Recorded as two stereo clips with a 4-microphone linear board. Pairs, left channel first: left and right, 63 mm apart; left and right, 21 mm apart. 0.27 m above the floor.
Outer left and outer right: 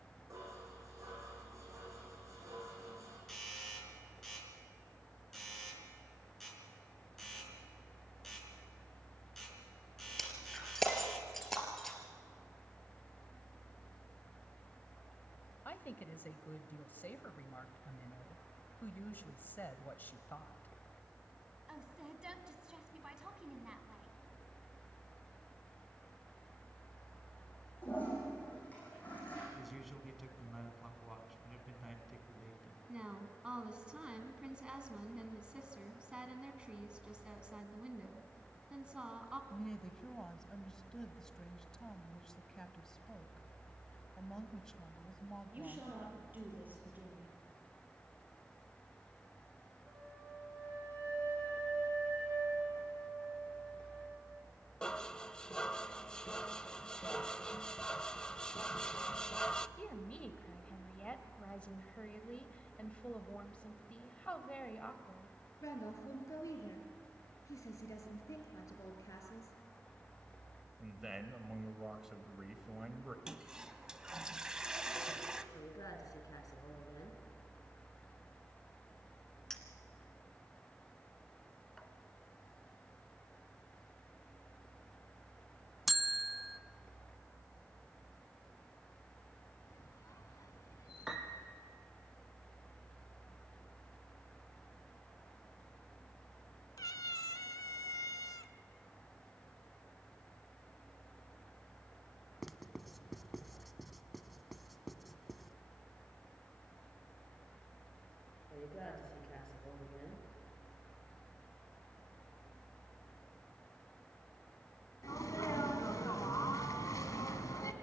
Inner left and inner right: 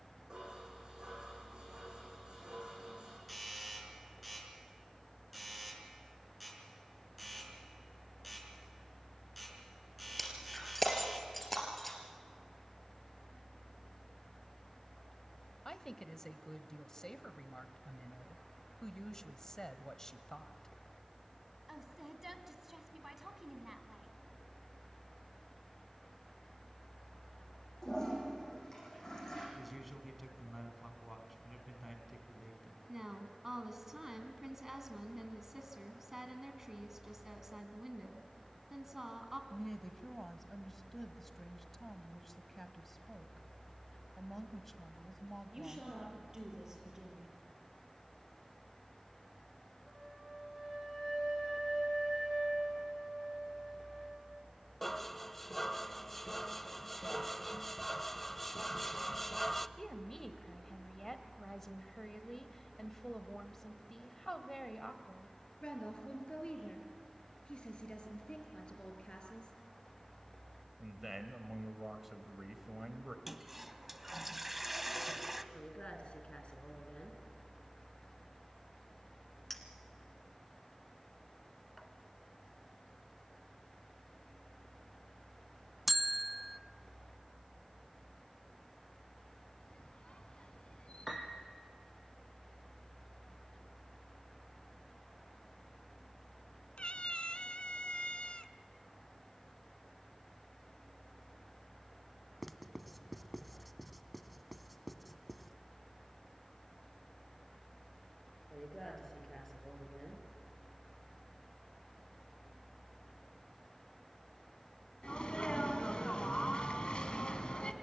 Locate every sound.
0.3 s dishes clattering: 50° right (ahead or behind), 9 m
3.3 s a doorbell: 5° left (ahead or behind), 5.5 m
10.2 s breaking glass: 5° left (ahead or behind), 3.5 m
15.7 s a woman speaking: 30° left (ahead or behind), 1.0 m
21.7 s a woman speaking: 15° right (ahead or behind), 1.9 m
27.8 s a toilet flushing: 25° left (ahead or behind), 10 m
29.5 s a man speaking: centre (ahead or behind), 2.5 m
32.9 s a woman speaking: 15° right (ahead or behind), 2 m
39.5 s a woman speaking: 10° left (ahead or behind), 1.4 m
45.5 s a woman speaking: 25° right (ahead or behind), 6.5 m
49.9 s a flute: 40° right (ahead or behind), 9 m
54.8 s dishes clattering: 15° left (ahead or behind), 0.6 m
59.8 s a woman speaking: 20° left (ahead or behind), 1.3 m
65.6 s a woman speaking: 55° left (ahead or behind), 4 m
70.8 s a man speaking: 10° right (ahead or behind), 1.6 m
73.3 s a toilet flushing: 10° right (ahead or behind), 1.0 m
75.5 s a woman speaking: 70° left (ahead or behind), 3.5 m
79.5 s a clink: 10° left (ahead or behind), 2 m
85.9 s a bell: centre (ahead or behind), 0.5 m
89.6 s a squeak: 65° left (ahead or behind), 1.0 m
91.1 s a piano: 10° right (ahead or behind), 3 m
96.8 s a cat meowing: 80° left, 0.7 m
102.4 s writing: centre (ahead or behind), 0.6 m
108.5 s a woman speaking: 10° left (ahead or behind), 5 m
115.0 s a sneeze: 60° left (ahead or behind), 2 m